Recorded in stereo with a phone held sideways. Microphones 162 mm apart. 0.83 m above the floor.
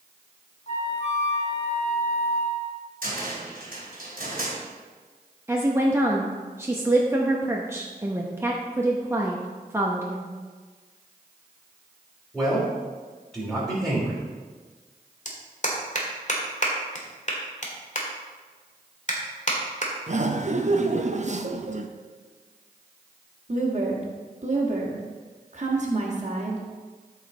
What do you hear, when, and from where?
0.7 s a flute: 45° left (ahead or behind), 1.5 m
3.0 s a cupboard door: 60° right (ahead or behind), 3 m
5.5 s a woman speaking: 15° right (ahead or behind), 0.8 m
12.3 s a man speaking: 5° left (ahead or behind), 3.5 m
15.2 s a clap: 45° left (ahead or behind), 1.8 m
20.1 s laughter: 45° right (ahead or behind), 0.9 m
23.5 s a woman speaking: 45° right (ahead or behind), 1.7 m